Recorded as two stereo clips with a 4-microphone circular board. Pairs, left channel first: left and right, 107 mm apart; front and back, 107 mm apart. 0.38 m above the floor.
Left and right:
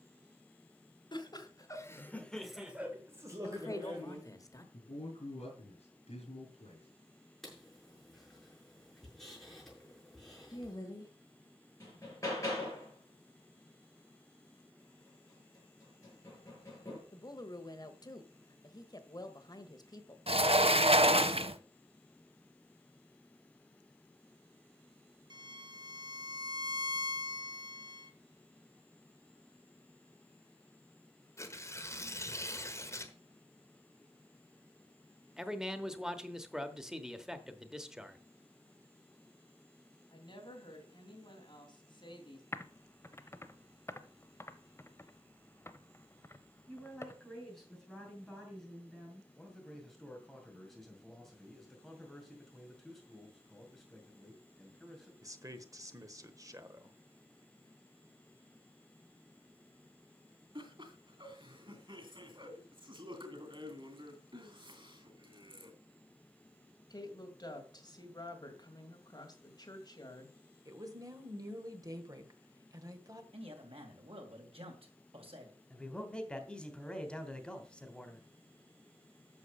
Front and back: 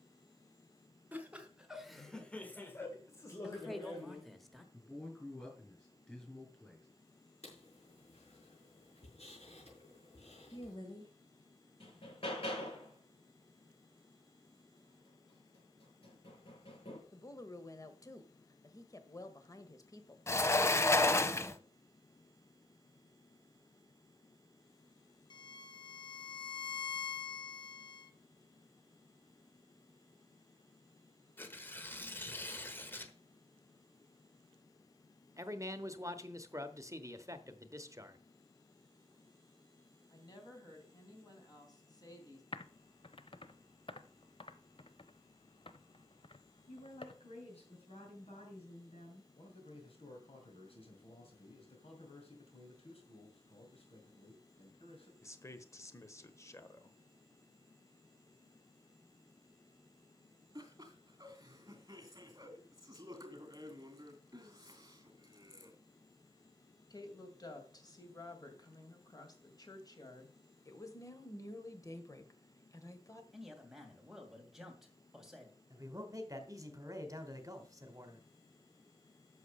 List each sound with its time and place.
1.1 s laughter: 110° left, 1.9 m; by 4.2 s 50° right, 2.5 m
3.4 s a man speaking: 90° left, 1.3 m
4.7 s a man speaking: 80° left, 4.5 m
7.4 s writing: 5° left, 5.5 m
10.5 s a woman speaking: 40° left, 1.5 m
11.8 s hammering: 30° left, 5.5 m
17.1 s a woman speaking: 50° left, 1.2 m
20.3 s a sliding door: 65° right, 0.7 m
25.3 s a violin: 45° right, 0.6 m
31.4 s tearing paper: 55° left, 1.2 m
35.4 s a man speaking: 170° right, 0.9 m
40.1 s a woman speaking: 50° left, 2.5 m
42.5 s typing on a keyboard: 25° left, 0.8 m
46.7 s a woman speaking: 5° left, 6 m
49.4 s a man speaking: 5° left, 2 m
55.2 s a man speaking: 50° right, 1.1 m
60.5 s laughter: 125° right, 3 m
66.9 s a woman speaking: 45° left, 2.5 m
70.7 s a woman speaking: 50° right, 1.6 m
73.3 s a man speaking: 95° right, 2.5 m
75.7 s a man speaking: 165° left, 1.5 m